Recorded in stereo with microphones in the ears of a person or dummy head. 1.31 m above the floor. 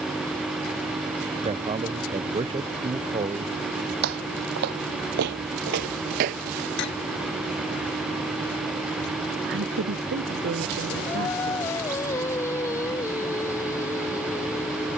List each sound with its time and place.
1.4 s a man speaking: 25° right (ahead or behind)
4.0 s footsteps: 55° right (ahead or behind); by 6.3 s 45° right (ahead or behind)
6.8 s dishes clattering: 60° left (ahead or behind)
9.4 s a woman speaking: 75° right (ahead or behind)
11.1 s singing: 10° left (ahead or behind)